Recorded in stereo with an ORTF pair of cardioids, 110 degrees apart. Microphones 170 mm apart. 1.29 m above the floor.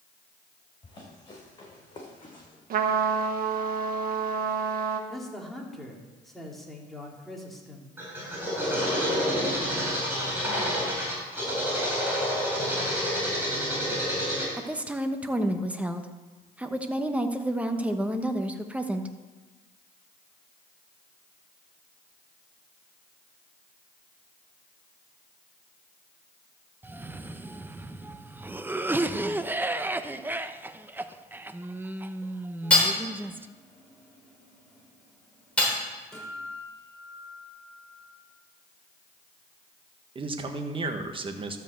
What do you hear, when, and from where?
0.8 s running footsteps: 25° left, 6.5 m; by 2.6 s 30° left, 4 m
2.7 s a trumpet: 60° right, 1.4 m
5.1 s a man speaking: straight ahead, 2.5 m
8.0 s a drill: 10° right, 6.5 m
14.6 s a woman speaking: 10° right, 1.0 m
26.8 s a cough: 10° right, 0.7 m
32.7 s hammering: 5° left, 3.5 m
36.1 s a guitar: 5° left, 6.5 m
40.1 s a man speaking: 30° right, 1.4 m